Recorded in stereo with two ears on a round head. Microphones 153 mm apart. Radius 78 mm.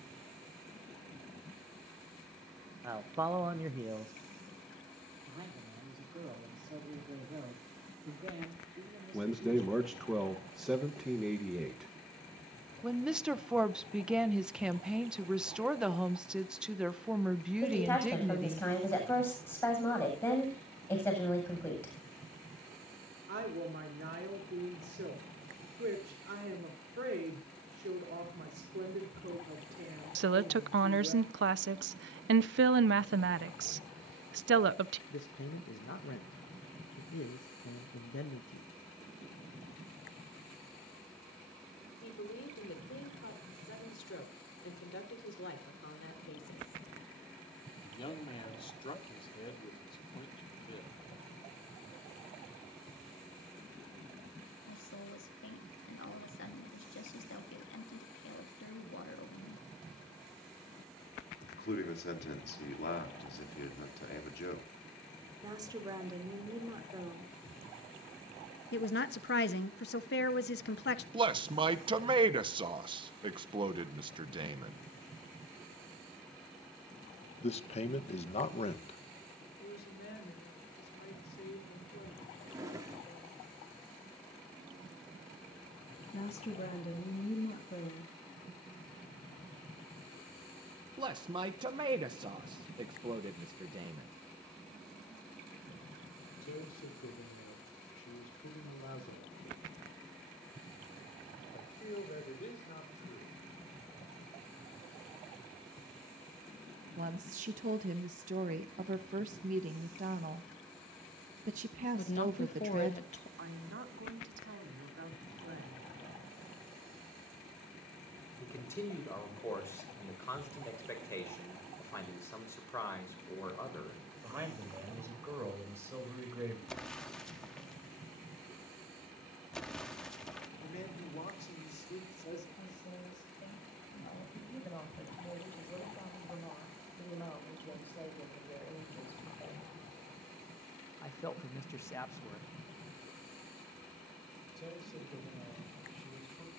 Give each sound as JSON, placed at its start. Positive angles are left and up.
{"t": 2.8, "sound": "a man speaking", "side_deg": -20, "distance_m": 0.9}
{"t": 5.3, "sound": "a man speaking", "side_deg": -30, "distance_m": 3.0}
{"t": 9.1, "sound": "a man speaking", "side_deg": -5, "distance_m": 1.2}
{"t": 12.8, "sound": "a woman speaking", "side_deg": -5, "distance_m": 1.0}
{"t": 17.6, "sound": "a woman speaking", "side_deg": 15, "distance_m": 8.0}
{"t": 23.3, "sound": "a woman speaking", "side_deg": -70, "distance_m": 3.5}
{"t": 30.1, "sound": "a woman speaking", "side_deg": -75, "distance_m": 0.6}
{"t": 35.1, "sound": "a man speaking", "side_deg": 75, "distance_m": 1.0}
{"t": 42.0, "sound": "a woman speaking", "side_deg": 85, "distance_m": 4.5}
{"t": 47.8, "sound": "a man speaking", "side_deg": 30, "distance_m": 2.5}
{"t": 54.7, "sound": "a woman speaking", "side_deg": 80, "distance_m": 2.5}
{"t": 61.4, "sound": "a man speaking", "side_deg": 65, "distance_m": 3.5}
{"t": 65.4, "sound": "a woman speaking", "side_deg": -25, "distance_m": 3.5}
{"t": 68.7, "sound": "a woman speaking", "side_deg": 65, "distance_m": 1.2}
{"t": 71.1, "sound": "a man speaking", "side_deg": -30, "distance_m": 1.3}
{"t": 77.4, "sound": "a man speaking", "side_deg": 40, "distance_m": 1.3}
{"t": 79.6, "sound": "a woman speaking", "side_deg": 60, "distance_m": 4.5}
{"t": 82.5, "sound": "a drawer", "side_deg": -20, "distance_m": 1.1}
{"t": 86.1, "sound": "a woman speaking", "side_deg": 35, "distance_m": 2.5}
{"t": 91.0, "sound": "a man speaking", "side_deg": -25, "distance_m": 0.8}
{"t": 96.4, "sound": "a man speaking", "side_deg": 80, "distance_m": 4.0}
{"t": 101.5, "sound": "a man speaking", "side_deg": 45, "distance_m": 5.0}
{"t": 107.0, "sound": "a woman speaking", "side_deg": -45, "distance_m": 1.0}
{"t": 112.0, "sound": "a woman speaking", "side_deg": 40, "distance_m": 1.3}
{"t": 113.4, "sound": "a woman speaking", "side_deg": -85, "distance_m": 3.0}
{"t": 118.4, "sound": "a man speaking", "side_deg": 15, "distance_m": 4.5}
{"t": 124.2, "sound": "a man speaking", "side_deg": -15, "distance_m": 6.0}
{"t": 126.7, "sound": "an explosion", "side_deg": 5, "distance_m": 1.0}
{"t": 130.6, "sound": "a man speaking", "side_deg": 40, "distance_m": 3.5}
{"t": 132.6, "sound": "a woman speaking", "side_deg": 50, "distance_m": 8.0}
{"t": 134.3, "sound": "a woman speaking", "side_deg": 10, "distance_m": 7.0}
{"t": 141.0, "sound": "a man speaking", "side_deg": 15, "distance_m": 1.1}
{"t": 144.6, "sound": "a man speaking", "side_deg": 0, "distance_m": 5.0}